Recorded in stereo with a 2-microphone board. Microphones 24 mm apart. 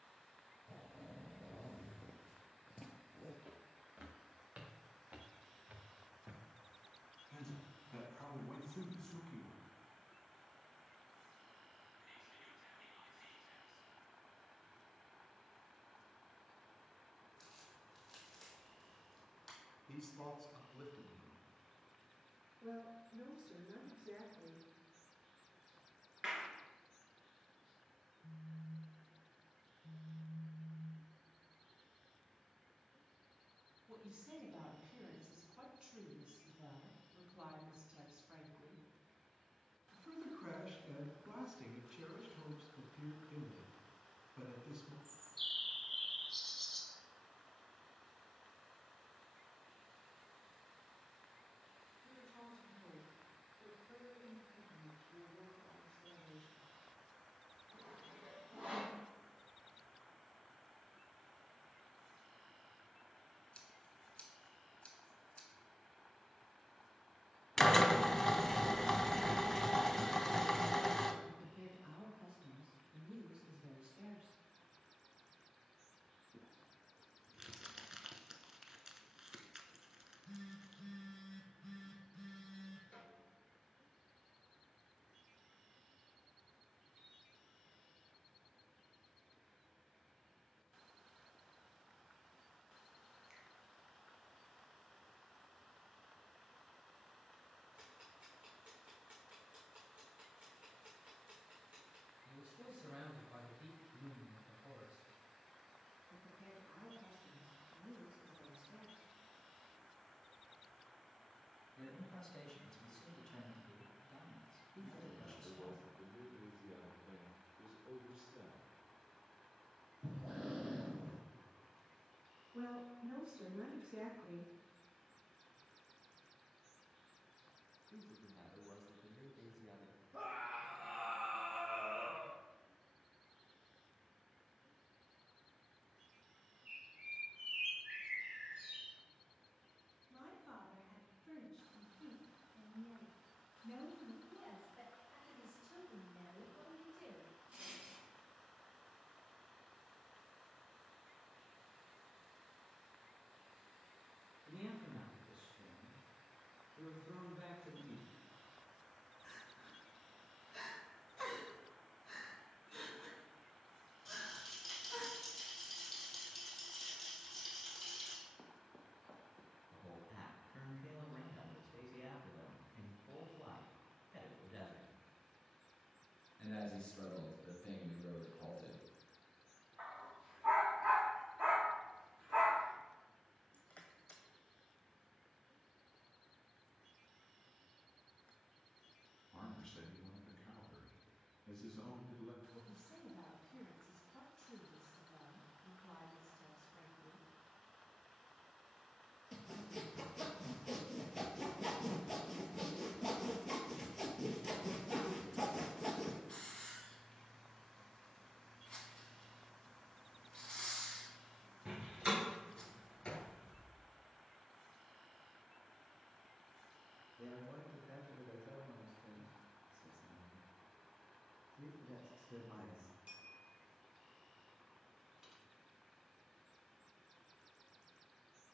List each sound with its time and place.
0.7 s a zipper: 10° left (ahead or behind), 0.8 m
3.5 s footsteps: 55° right (ahead or behind), 2 m; by 6.5 s 65° right (ahead or behind), 1.4 m
7.3 s a man speaking: 20° left (ahead or behind), 1.6 m
12.0 s whispering: 15° right (ahead or behind), 1.0 m
17.4 s a crack: 10° left (ahead or behind), 2.5 m
19.9 s a man speaking: 15° left (ahead or behind), 1.3 m
22.6 s a woman speaking: 55° right (ahead or behind), 2 m
26.2 s a clap: 30° right (ahead or behind), 2.5 m
28.2 s a phone buzzing: 25° left (ahead or behind), 1.2 m
33.9 s a woman speaking: 45° right (ahead or behind), 1.8 m
39.9 s a man speaking: 25° right (ahead or behind), 1.2 m
45.0 s a bird: 10° left (ahead or behind), 0.6 m
52.0 s a woman speaking: 30° left (ahead or behind), 2 m
57.7 s sawing: 85° right, 3 m
63.5 s scissors: 55° left (ahead or behind), 1.2 m
67.6 s a drill: 15° left (ahead or behind), 0.5 m
71.2 s a woman speaking: 55° right (ahead or behind), 2.5 m
76.3 s crumpling: 20° right (ahead or behind), 0.6 m
80.0 s a phone buzzing: 5° left (ahead or behind), 1.2 m
82.9 s a snare drum: 55° left (ahead or behind), 1.2 m
87.0 s a piano: 25° right (ahead or behind), 0.8 m
93.3 s a finger snap: 25° right (ahead or behind), 1.3 m
97.8 s ticking: 75° right (ahead or behind), 2.5 m
102.2 s a man speaking: 70° right (ahead or behind), 3 m
106.1 s a woman speaking: 65° right (ahead or behind), 2.5 m
111.8 s a man speaking: 25° left (ahead or behind), 1.4 m
114.8 s a man speaking: 35° right (ahead or behind), 2.5 m
120.0 s breathing: 55° right (ahead or behind), 2 m
122.5 s a woman speaking: 40° right (ahead or behind), 1.7 m
127.9 s a man speaking: centre (ahead or behind), 1.0 m
130.1 s a scream: 30° right (ahead or behind), 2.5 m
136.7 s a bird: 60° right (ahead or behind), 3 m
140.1 s a woman speaking: 15° left (ahead or behind), 1.7 m
144.2 s a woman speaking: 15° right (ahead or behind), 3 m
147.5 s a rattle: 60° right (ahead or behind), 2.5 m
154.5 s a man speaking: 65° right (ahead or behind), 2.5 m
159.2 s crying: 10° left (ahead or behind), 1.3 m
164.1 s a rattle: centre (ahead or behind), 2 m
168.4 s footsteps: 15° left (ahead or behind), 1.2 m; by 169.5 s 15° right (ahead or behind), 1.3 m
169.7 s a man speaking: 5° left (ahead or behind), 2 m
176.4 s a man speaking: 45° left (ahead or behind), 1.8 m
179.8 s a dog barking: 65° right (ahead or behind), 3.5 m
183.5 s crushing: 85° left, 1.5 m
189.3 s a man speaking: 10° left (ahead or behind), 1.6 m
192.5 s a woman speaking: 20° left (ahead or behind), 1.2 m
199.3 s sawing: 5° left (ahead or behind), 1.3 m
206.3 s a hiss: 35° left (ahead or behind), 1.7 m
211.7 s a door slam: 45° right (ahead or behind), 2.5 m
213.1 s a gunshot: 60° left (ahead or behind), 0.6 m
217.2 s a man speaking: 50° right (ahead or behind), 2 m
223.1 s a bell: 60° right (ahead or behind), 1.8 m
225.2 s typing on a keyboard: 20° right (ahead or behind), 1.2 m